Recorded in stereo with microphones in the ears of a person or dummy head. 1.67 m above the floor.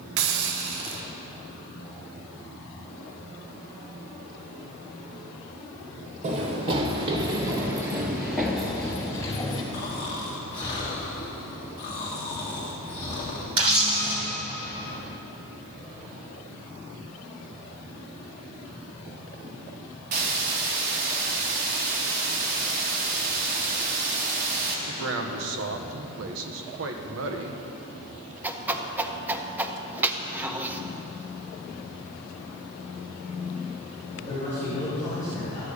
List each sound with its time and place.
0.2 s a hiss: 65° right (ahead or behind), 0.9 m
6.2 s running footsteps: 35° right (ahead or behind), 2 m; by 9.6 s 20° left (ahead or behind), 1.9 m
9.7 s snoring: 25° left (ahead or behind), 1.4 m
13.6 s a camera shutter: 30° right (ahead or behind), 2 m
20.1 s a hiss: 50° right (ahead or behind), 1.5 m
24.9 s a man speaking: 70° right (ahead or behind), 1.1 m
28.4 s a whoosh: 10° right (ahead or behind), 0.7 m
34.1 s a man speaking: 15° left (ahead or behind), 4.5 m